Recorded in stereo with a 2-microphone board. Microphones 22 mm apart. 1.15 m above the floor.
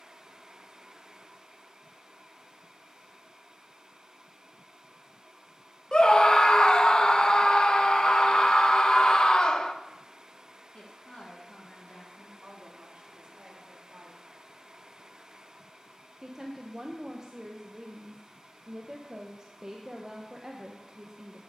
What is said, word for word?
He attempted one more series of readings, and with their close, bade farewell forever to his English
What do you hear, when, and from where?
5.9 s a scream: 40° left (ahead or behind), 0.7 m
10.7 s a woman speaking: 55° left (ahead or behind), 1.5 m
12.4 s a woman speaking: 70° right (ahead or behind), 2.5 m
16.2 s a woman speaking: 25° right (ahead or behind), 0.8 m